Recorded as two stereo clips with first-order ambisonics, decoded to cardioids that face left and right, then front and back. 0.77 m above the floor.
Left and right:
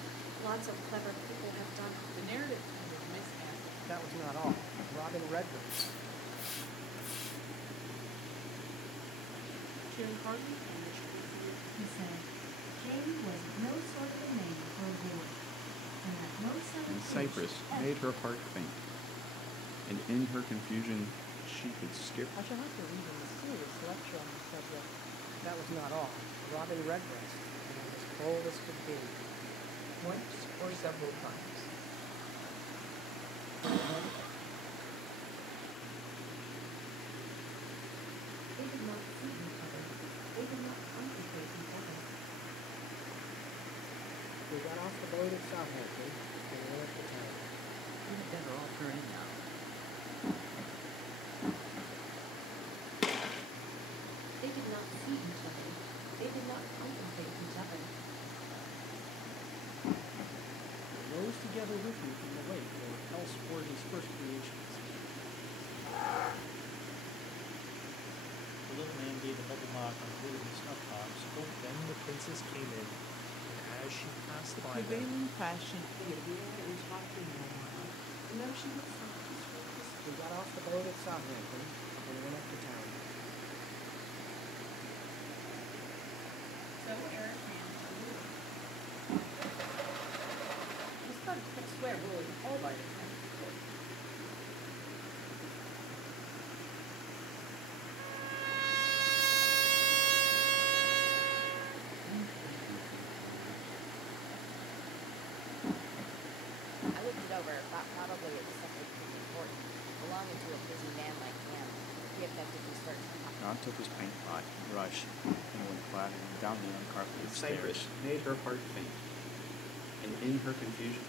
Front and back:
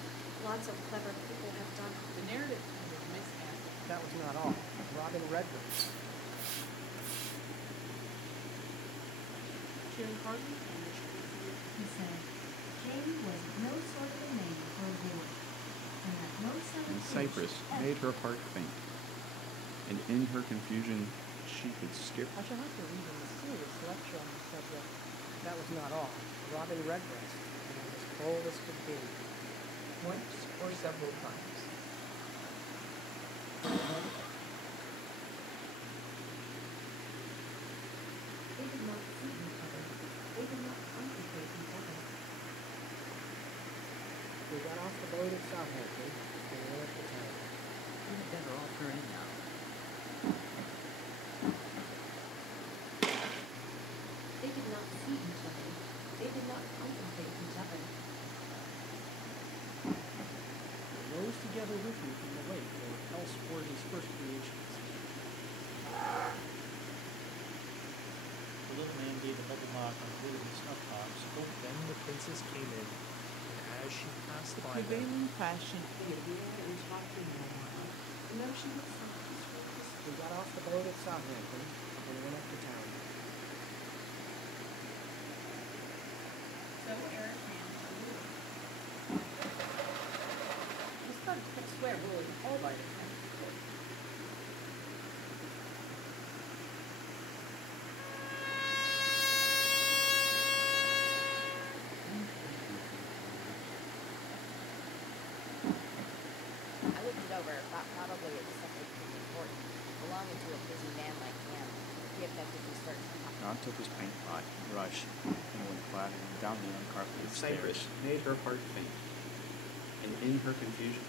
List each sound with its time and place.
0.4 s a woman speaking: 70° right, 2.5 m
2.2 s a woman speaking: 125° right, 2.5 m
3.8 s a man speaking: 160° right, 1.0 m
5.7 s a splash: 160° left, 1.7 m
9.9 s a woman speaking: 95° right, 1.8 m
11.8 s a woman speaking: 40° right, 6.5 m
16.9 s a man speaking: straight behind, 0.6 m
22.4 s a woman speaking: 120° left, 0.6 m
25.4 s a man speaking: 85° right, 0.7 m
30.0 s a woman speaking: 120° right, 2.5 m
33.6 s a cupboard door: 55° right, 6.5 m
38.6 s a woman speaking: 95° right, 4.5 m
44.5 s a man speaking: 115° left, 1.0 m
48.1 s a man speaking: 50° right, 0.6 m
53.0 s a gunshot: 145° left, 1.0 m
54.4 s a woman speaking: 70° right, 5 m
60.9 s a man speaking: 95° left, 0.9 m
65.6 s a cat meowing: 115° left, 0.8 m
68.7 s a man speaking: 150° left, 1.6 m
71.6 s a man speaking: 35° left, 0.6 m
74.6 s a woman speaking: straight behind, 0.7 m
76.0 s a woman speaking: 25° left, 2.5 m
80.0 s a man speaking: 145° right, 1.4 m
86.8 s a woman speaking: 60° right, 9.5 m
89.4 s a rattle: 155° right, 2 m
91.0 s a woman speaking: 160° right, 2 m
98.0 s a trumpet: 70° right, 2 m
101.9 s a man speaking: 110° right, 7.5 m
107.0 s a woman speaking: 60° right, 0.8 m
113.4 s a man speaking: 65° left, 0.9 m
117.2 s a man speaking: 10° left, 2.5 m